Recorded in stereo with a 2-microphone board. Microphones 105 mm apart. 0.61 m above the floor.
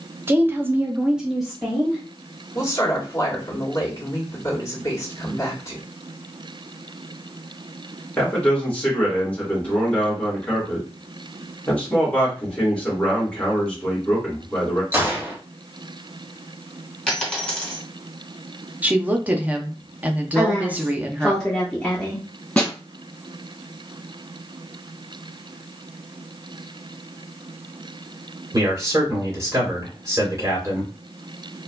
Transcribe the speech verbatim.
Jane tells me you're going to New Spain? We'll start our flyer from the lake and leave the boat as a base to come back to. Half a dozen cigarette ends have been thrown down upon the carpet, and a small box containing some round counters blade broken by the rector. She looked at him, and the dull Alas, misery in her faltered out the Abbe. We are certainly discovered, said the captain.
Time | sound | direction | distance
0.3 | a woman speaking | 20° right (ahead or behind) | 0.8 m
2.5 | a woman speaking | 30° left (ahead or behind) | 1.9 m
8.2 | a man speaking | 15° left (ahead or behind) | 1.6 m
14.9 | a gunshot | 20° right (ahead or behind) | 1.4 m
17.1 | a dropped coin | 10° left (ahead or behind) | 2 m
18.8 | a woman speaking | 15° right (ahead or behind) | 0.6 m
20.4 | a woman speaking | 10° left (ahead or behind) | 0.9 m
22.6 | a snare drum | 10° left (ahead or behind) | 2.5 m
28.5 | a man speaking | 30° right (ahead or behind) | 2 m